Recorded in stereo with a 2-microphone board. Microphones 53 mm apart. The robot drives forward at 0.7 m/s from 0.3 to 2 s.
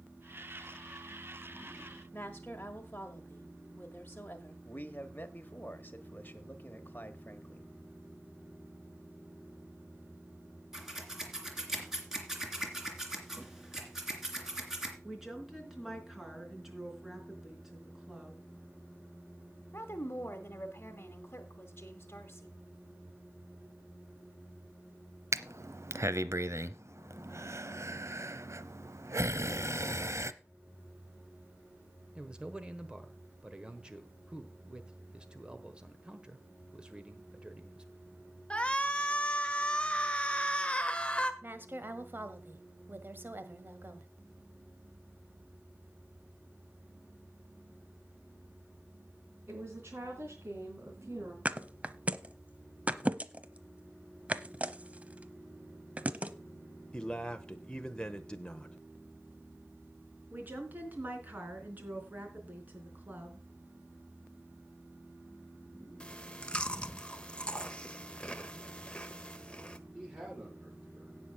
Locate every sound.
2.1 s a woman speaking: 30° left (ahead or behind), 1.6 m
4.7 s a man speaking: 35° left (ahead or behind), 1.2 m
10.7 s scissors: 5° right (ahead or behind), 3 m
15.0 s a woman speaking: 10° right (ahead or behind), 4 m
19.7 s a woman speaking: 40° left (ahead or behind), 1.3 m
25.3 s breathing: 65° right (ahead or behind), 0.6 m
32.1 s a man speaking: 20° right (ahead or behind), 1.2 m
38.5 s a shout: 20° left (ahead or behind), 1.4 m
41.4 s a woman speaking: 45° right (ahead or behind), 1.5 m
49.5 s a woman speaking: 50° right (ahead or behind), 3.5 m
51.5 s a thud: 30° right (ahead or behind), 0.8 m
56.9 s a man speaking: 15° left (ahead or behind), 0.9 m
60.3 s a woman speaking: 35° right (ahead or behind), 3.5 m
66.0 s chewing: 15° left (ahead or behind), 1.1 m
69.9 s a man speaking: 20° right (ahead or behind), 9.5 m